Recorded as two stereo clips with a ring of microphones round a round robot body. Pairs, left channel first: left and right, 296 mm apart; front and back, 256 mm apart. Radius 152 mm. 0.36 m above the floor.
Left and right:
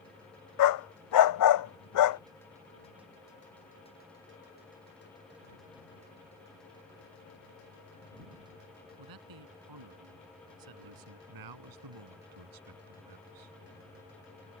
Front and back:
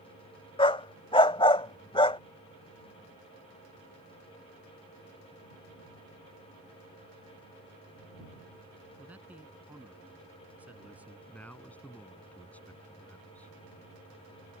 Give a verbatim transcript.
Will that be honourable? Said Lucy. Now is the moment to inspect the grounds.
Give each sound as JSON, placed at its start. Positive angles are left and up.
{"t": 0.6, "sound": "a dog barking", "azimuth_deg": 70}
{"t": 9.0, "sound": "a man speaking", "azimuth_deg": -95}
{"t": 11.3, "sound": "a man speaking", "azimuth_deg": -85}